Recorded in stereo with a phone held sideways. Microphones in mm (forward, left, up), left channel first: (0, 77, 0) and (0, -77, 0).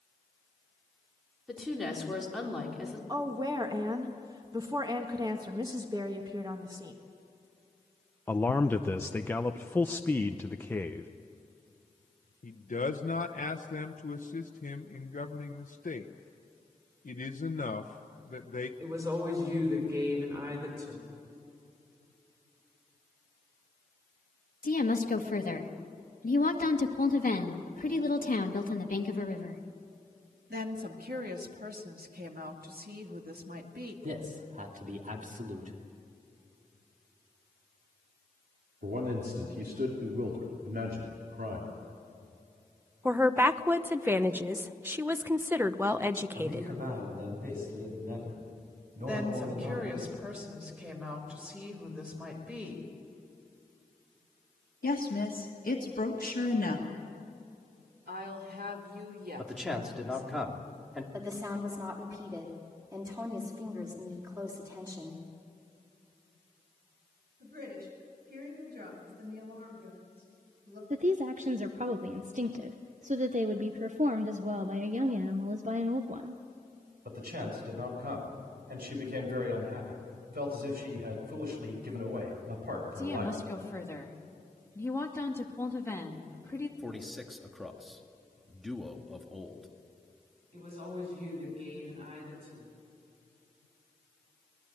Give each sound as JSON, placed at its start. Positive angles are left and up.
{"t": 1.5, "sound": "a woman speaking", "side_deg": 0, "distance_m": 4.0}
{"t": 3.1, "sound": "a woman speaking", "side_deg": -25, "distance_m": 1.5}
{"t": 8.3, "sound": "a man speaking", "side_deg": 15, "distance_m": 0.7}
{"t": 12.4, "sound": "a man speaking", "side_deg": 60, "distance_m": 0.9}
{"t": 18.8, "sound": "a woman speaking", "side_deg": -20, "distance_m": 4.5}
{"t": 24.6, "sound": "a woman speaking", "side_deg": 65, "distance_m": 1.8}
{"t": 30.5, "sound": "a woman speaking", "side_deg": -80, "distance_m": 2.0}
{"t": 34.0, "sound": "a man speaking", "side_deg": -55, "distance_m": 2.5}
{"t": 38.8, "sound": "a man speaking", "side_deg": -75, "distance_m": 3.0}
{"t": 43.0, "sound": "a woman speaking", "side_deg": -15, "distance_m": 0.9}
{"t": 46.4, "sound": "a man speaking", "side_deg": -70, "distance_m": 7.0}
{"t": 49.1, "sound": "a woman speaking", "side_deg": -5, "distance_m": 4.5}
{"t": 54.8, "sound": "a woman speaking", "side_deg": 70, "distance_m": 1.9}
{"t": 58.1, "sound": "a woman speaking", "side_deg": -85, "distance_m": 3.0}
{"t": 59.4, "sound": "a man speaking", "side_deg": -5, "distance_m": 2.5}
{"t": 61.1, "sound": "a woman speaking", "side_deg": -25, "distance_m": 3.5}
{"t": 67.4, "sound": "a woman speaking", "side_deg": -90, "distance_m": 7.0}
{"t": 70.9, "sound": "a woman speaking", "side_deg": -50, "distance_m": 1.0}
{"t": 77.0, "sound": "a man speaking", "side_deg": -85, "distance_m": 6.0}
{"t": 83.0, "sound": "a woman speaking", "side_deg": 15, "distance_m": 2.5}
{"t": 86.8, "sound": "a man speaking", "side_deg": 0, "distance_m": 1.7}
{"t": 90.5, "sound": "a woman speaking", "side_deg": -40, "distance_m": 10.0}